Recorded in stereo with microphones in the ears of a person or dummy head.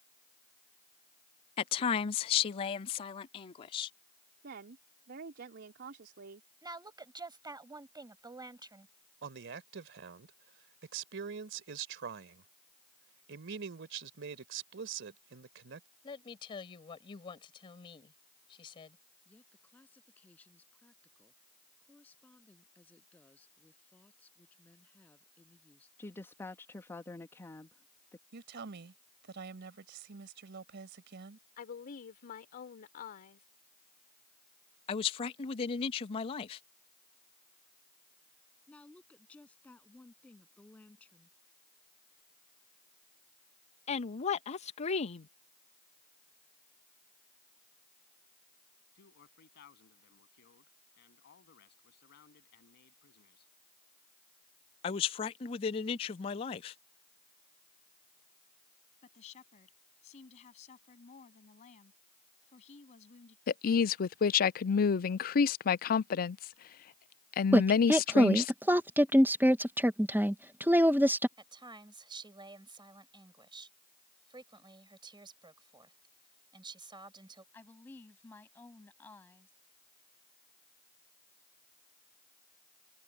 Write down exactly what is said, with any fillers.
At times, she lay in silent anguish. Then, very gently and cautiously, "Now look at just that one thing of the lantern." On the active hound, experience is trying, a meaning which is made explicit in the connect. "Let me tell you what you want to tell me," she said. Yet the classification's practical, corresponding as it does with thoughts which men have in the use. She dispatched her father in a cab. The you tell me that I am never to see Mister Lopez again? I believe my own eyes. I was frightened within an inch of my life. Now look at just that one thing of the lantern. And what a scream! Two or three thousand of them were killed, and all the rest were surrounded and made prisoners. I was frightened within an inch of my life. But the shepherd seemed to have suffered more than the lamb, for he was wounded. The ease with which I could move increased my confidence, and Quick, the many Aunt strange... Chloe, a cloth dipped in spirits of turpentine, to lay over the stuff. At times she lay in silent anguish. Frequently her tears broke forth, and she sobbed until I believe my own eyes.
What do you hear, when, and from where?
1.6 s a woman speaking: 35° left (ahead or behind); by 4.0 s 30° left (ahead or behind)
4.4 s a woman speaking: 55° right (ahead or behind)
6.6 s a woman speaking: 20° right (ahead or behind)
9.2 s a man speaking: 75° right (ahead or behind)
16.0 s a woman speaking: 30° left (ahead or behind)
19.2 s a woman speaking: 10° left (ahead or behind)
26.0 s a woman speaking: 15° left (ahead or behind)
28.3 s a woman speaking: 60° right (ahead or behind)
31.6 s a woman speaking: 50° left (ahead or behind)
34.9 s a man speaking: 30° left (ahead or behind)
38.7 s a woman speaking: 5° left (ahead or behind)
43.9 s a woman speaking: 40° left (ahead or behind)
49.0 s a man speaking: 65° left (ahead or behind)
54.8 s a man speaking: 30° left (ahead or behind)
59.0 s a woman speaking: 40° left (ahead or behind)
63.5 s a woman speaking: 50° left (ahead or behind)
67.5 s a woman speaking: 10° right (ahead or behind)
71.4 s a woman speaking: 25° right (ahead or behind)
77.5 s a woman speaking: 10° left (ahead or behind)